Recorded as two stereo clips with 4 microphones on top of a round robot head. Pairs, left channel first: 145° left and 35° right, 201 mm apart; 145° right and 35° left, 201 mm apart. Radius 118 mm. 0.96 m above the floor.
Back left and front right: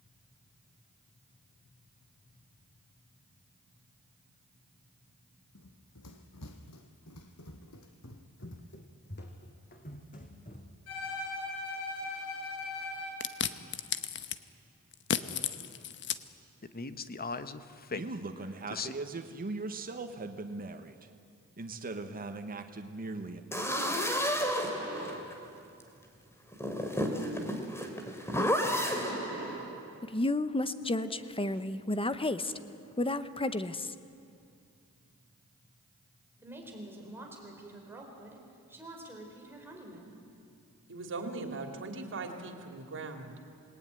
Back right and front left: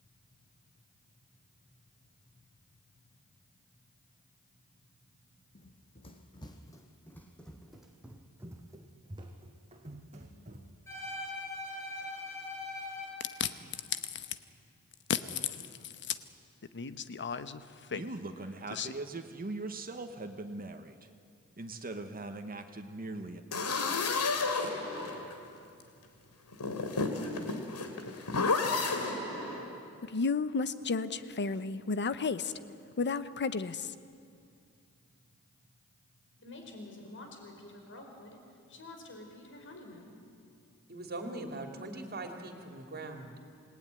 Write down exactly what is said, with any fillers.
It needs the eyes of faith. You look unhappy as if you yourself had been married, instead of having acted merely in... You must judge fairly, without haste, without prejudice. The matron doesn't want to repeat her girlhood. She wants to repeat her honeymoon. He was only about twenty-five feet from the ground.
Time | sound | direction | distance
5.5 | running footsteps | 155° left | 2.5 m
10.9 | a violin | 135° left | 8.5 m
13.2 | chewing | straight behind | 0.9 m
16.6 | a man speaking | 170° right | 1.2 m
17.9 | a man speaking | straight ahead | 1.4 m
23.5 | a zipper | 135° right | 3 m
30.0 | a woman speaking | 155° right | 1.0 m
36.4 | a woman speaking | 115° right | 4.5 m
40.9 | a woman speaking | 10° right | 3 m